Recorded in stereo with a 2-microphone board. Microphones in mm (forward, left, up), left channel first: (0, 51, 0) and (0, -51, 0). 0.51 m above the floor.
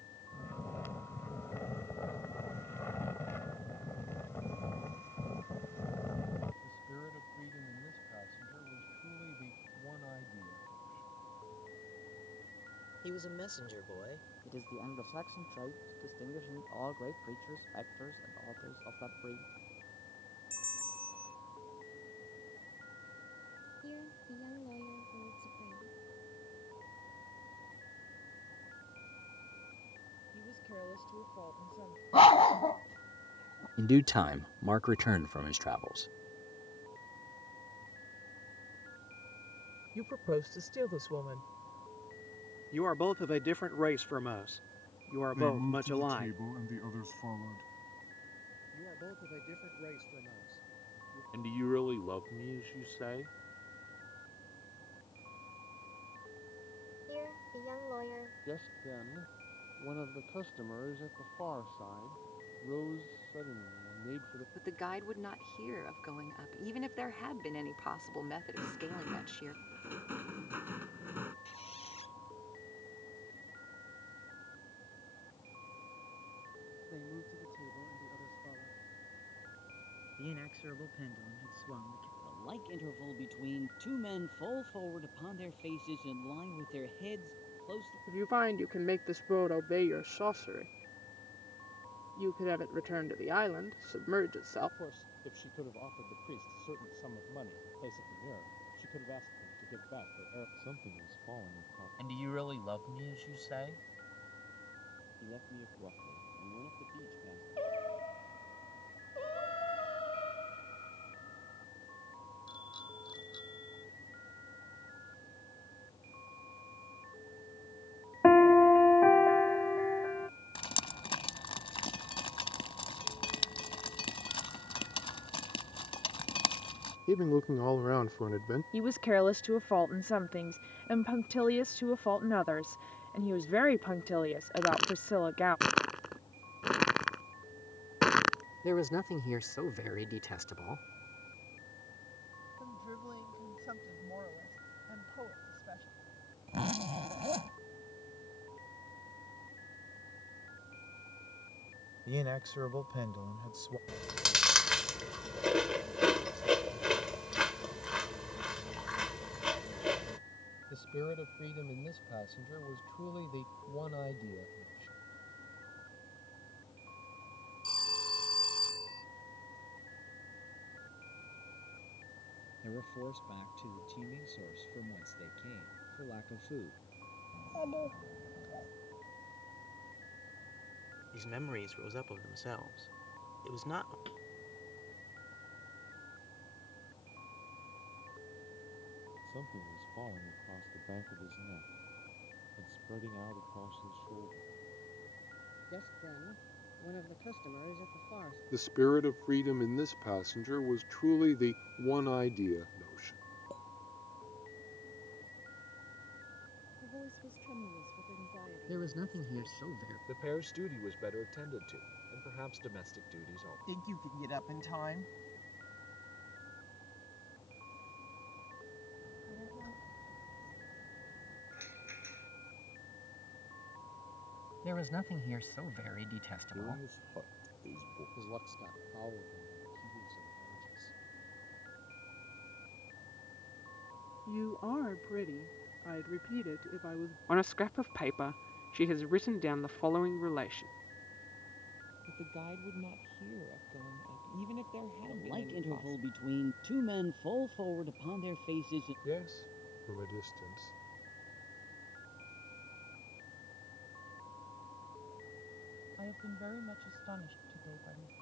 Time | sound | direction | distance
0.3 | snoring | 25° left (ahead or behind) | ?
6.6 | a man speaking | 15° left (ahead or behind) | ?
13.0 | a man speaking | 55° left (ahead or behind) | ?
14.4 | a man speaking | 20° left (ahead or behind) | ?
20.5 | a bell | 20° right (ahead or behind) | ?
23.8 | a woman speaking | 55° left (ahead or behind) | ?
30.3 | a woman speaking | 55° left (ahead or behind) | ?
32.1 | a dog barking | 70° left (ahead or behind) | ?
33.8 | a man speaking | 40° right (ahead or behind) | ?
40.0 | a woman speaking | 35° right (ahead or behind) | ?
42.7 | a man speaking | 20° left (ahead or behind) | ?
45.3 | a man speaking | 25° right (ahead or behind) | ?
48.7 | a man speaking | 35° left (ahead or behind) | ?
51.3 | a man speaking | 15° left (ahead or behind) | ?
57.1 | a woman speaking | 30° right (ahead or behind) | ?
58.5 | a man speaking | 15° left (ahead or behind) | ?
64.5 | a woman speaking | 10° left (ahead or behind) | ?
68.6 | a rattle | 20° right (ahead or behind) | ?
71.5 | a squeak | 80° left | ?
76.9 | a man speaking | 15° left (ahead or behind) | ?
80.2 | a man speaking | 10° right (ahead or behind) | ?
82.2 | a man speaking | 5° left (ahead or behind) | ?
88.1 | a woman speaking | 30° right (ahead or behind) | ?
94.8 | a man speaking | 45° left (ahead or behind) | ?
100.6 | a man speaking | 50° right (ahead or behind) | ?
102.0 | a man speaking | 5° right (ahead or behind) | ?
105.2 | a man speaking | 50° right (ahead or behind) | ?
107.6 | singing | 60° left (ahead or behind) | ?
112.5 | a bicycle bell | 45° left (ahead or behind) | ?
118.2 | a piano | 15° left (ahead or behind) | ?
120.5 | dripping | 65° left (ahead or behind) | ?
127.1 | a man speaking | 40° left (ahead or behind) | ?
128.7 | a woman speaking | 15° left (ahead or behind) | ?
134.6 | a crack | 5° left (ahead or behind) | ?
138.6 | a man speaking | 30° left (ahead or behind) | ?
142.6 | a woman speaking | 50° right (ahead or behind) | ?
146.5 | a zipper | 75° right (ahead or behind) | ?
152.1 | a man speaking | 50° right (ahead or behind) | ?
153.9 | chewing | 5° right (ahead or behind) | ?
160.7 | a man speaking | 60° left (ahead or behind) | ?
167.6 | a phone ringing | 60° left (ahead or behind) | ?
172.6 | a man speaking | 85° left | ?
177.3 | a child speaking | 50° left (ahead or behind) | ?
181.1 | a man speaking | centre (ahead or behind) | ?
184.1 | a cupboard door | 75° right (ahead or behind) | ?
189.2 | a man speaking | 80° right | ?
195.7 | a man speaking | 65° left (ahead or behind) | ?
198.5 | a man speaking | 30° left (ahead or behind) | ?
203.5 | a clink | 75° left (ahead or behind) | ?
206.8 | a woman speaking | 20° right (ahead or behind) | ?
208.7 | a man speaking | 45° right (ahead or behind) | ?
210.1 | a man speaking | 5° right (ahead or behind) | ?
213.7 | a woman speaking | 30° left (ahead or behind) | ?
219.0 | a child speaking | 20° right (ahead or behind) | ?
221.5 | a rattle | 25° right (ahead or behind) | ?
224.6 | a man speaking | 20° left (ahead or behind) | ?
226.5 | a man speaking | 25° right (ahead or behind) | ?
228.2 | a man speaking | 40° right (ahead or behind) | ?
234.3 | a woman speaking | 25° left (ahead or behind) | ?
237.3 | a woman speaking | 15° left (ahead or behind) | ?
242.1 | a woman speaking | 75° right (ahead or behind) | ?
245.0 | a man speaking | 50° right (ahead or behind) | ?
249.0 | a man speaking | 35° left (ahead or behind) | ?
256.0 | a woman speaking | 65° right (ahead or behind) | ?